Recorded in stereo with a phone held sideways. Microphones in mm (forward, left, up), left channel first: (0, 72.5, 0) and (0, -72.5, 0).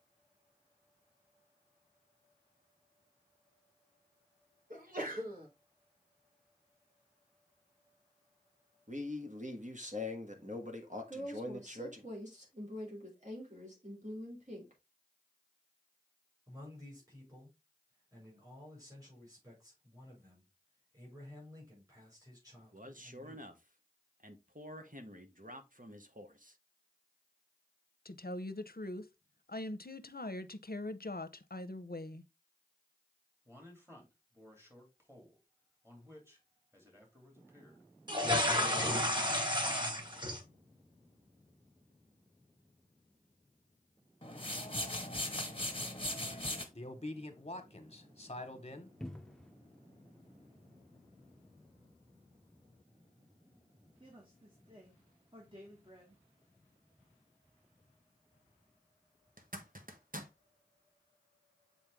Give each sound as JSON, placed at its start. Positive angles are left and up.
{"t": 4.7, "sound": "a sneeze", "side_deg": -65, "distance_m": 3.0}
{"t": 8.9, "sound": "a man speaking", "side_deg": -55, "distance_m": 1.6}
{"t": 11.1, "sound": "a woman speaking", "side_deg": -50, "distance_m": 3.0}
{"t": 16.5, "sound": "a man speaking", "side_deg": -25, "distance_m": 4.5}
{"t": 22.6, "sound": "a man speaking", "side_deg": -60, "distance_m": 1.1}
{"t": 28.1, "sound": "a woman speaking", "side_deg": 85, "distance_m": 0.7}
{"t": 33.5, "sound": "a man speaking", "side_deg": -15, "distance_m": 3.0}
{"t": 38.1, "sound": "a toilet flushing", "side_deg": -30, "distance_m": 1.4}
{"t": 44.2, "sound": "a whoosh", "side_deg": 35, "distance_m": 1.3}
{"t": 46.8, "sound": "a man speaking", "side_deg": 45, "distance_m": 1.2}
{"t": 49.0, "sound": "a cupboard door", "side_deg": 5, "distance_m": 0.7}
{"t": 54.0, "sound": "a man speaking", "side_deg": -30, "distance_m": 1.7}
{"t": 59.4, "sound": "a zipper", "side_deg": -65, "distance_m": 1.1}